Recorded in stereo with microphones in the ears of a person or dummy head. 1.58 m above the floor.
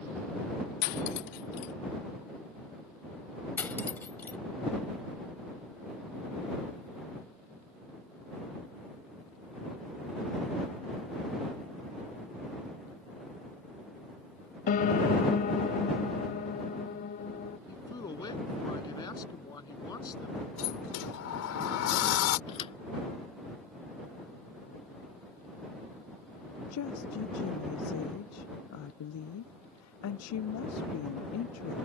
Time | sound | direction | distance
0.8 | cutlery clinking | 50° left (ahead or behind) | ?
3.6 | cutlery clinking | 15° left (ahead or behind) | ?
14.7 | a piano | 30° left (ahead or behind) | ?
17.7 | a man speaking | 30° left (ahead or behind) | ?
20.6 | a sliding door | 85° left | ?
22.5 | a thud | 35° left (ahead or behind) | ?
26.7 | a woman speaking | 70° left (ahead or behind) | ?